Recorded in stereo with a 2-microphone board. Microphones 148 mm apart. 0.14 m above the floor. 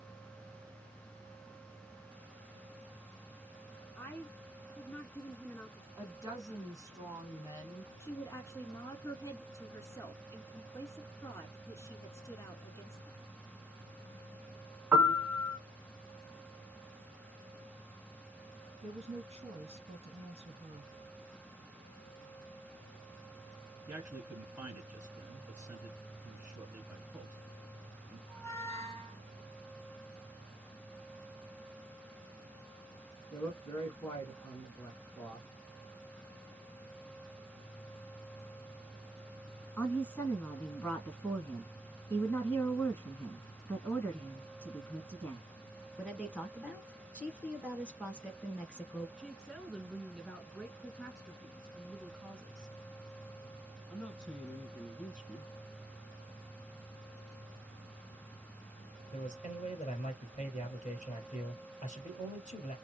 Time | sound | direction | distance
4.0 | a woman speaking | 15° left (ahead or behind) | 1.2 m
6.0 | a woman speaking | 25° right (ahead or behind) | 1.6 m
8.0 | a woman speaking | 20° left (ahead or behind) | 1.2 m
14.9 | a piano | 10° right (ahead or behind) | 1.1 m
18.8 | a woman speaking | 35° right (ahead or behind) | 1.6 m
23.9 | a man speaking | 15° right (ahead or behind) | 1.2 m
28.3 | a squeak | 20° left (ahead or behind) | 1.0 m
33.3 | a man speaking | 20° left (ahead or behind) | 1.9 m
39.8 | a woman speaking | 15° left (ahead or behind) | 1.5 m
46.0 | a woman speaking | 5° left (ahead or behind) | 1.0 m
49.2 | a woman speaking | 5° left (ahead or behind) | 1.4 m
53.9 | a man speaking | 10° left (ahead or behind) | 1.2 m
59.1 | a man speaking | 50° left (ahead or behind) | 1.6 m